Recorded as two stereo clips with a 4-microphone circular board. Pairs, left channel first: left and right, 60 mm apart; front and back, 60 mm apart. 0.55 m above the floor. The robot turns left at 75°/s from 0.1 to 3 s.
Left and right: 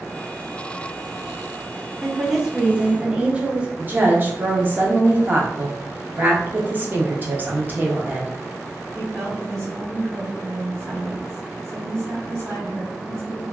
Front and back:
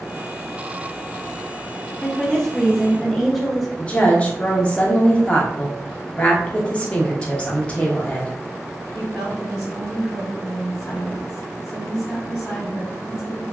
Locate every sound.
2.0 s a woman speaking: 15° right, 0.6 m; by 3.7 s 90° right, 0.6 m
3.8 s a woman speaking: 55° right, 0.8 m
8.9 s a woman speaking: 100° right, 1.6 m